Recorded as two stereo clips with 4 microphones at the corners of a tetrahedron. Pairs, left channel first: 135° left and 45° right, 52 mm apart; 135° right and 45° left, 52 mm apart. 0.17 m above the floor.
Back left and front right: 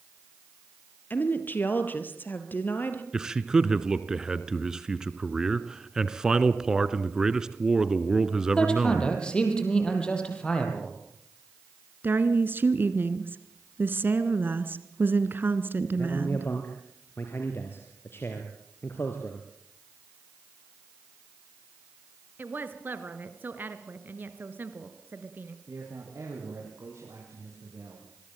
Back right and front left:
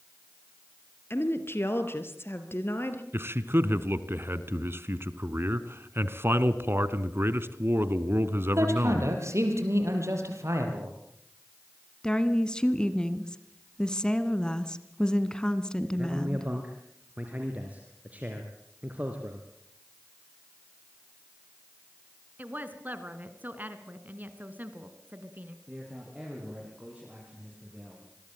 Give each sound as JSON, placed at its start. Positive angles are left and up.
{"t": 1.1, "sound": "a woman speaking", "azimuth_deg": -175, "distance_m": 3.0}
{"t": 3.1, "sound": "a man speaking", "azimuth_deg": 30, "distance_m": 1.5}
{"t": 8.6, "sound": "a man speaking", "azimuth_deg": 65, "distance_m": 6.0}
{"t": 12.0, "sound": "a woman speaking", "azimuth_deg": -65, "distance_m": 1.8}
{"t": 16.0, "sound": "a man speaking", "azimuth_deg": 100, "distance_m": 3.0}
{"t": 22.4, "sound": "a woman speaking", "azimuth_deg": -5, "distance_m": 2.5}
{"t": 25.7, "sound": "a man speaking", "azimuth_deg": -30, "distance_m": 6.5}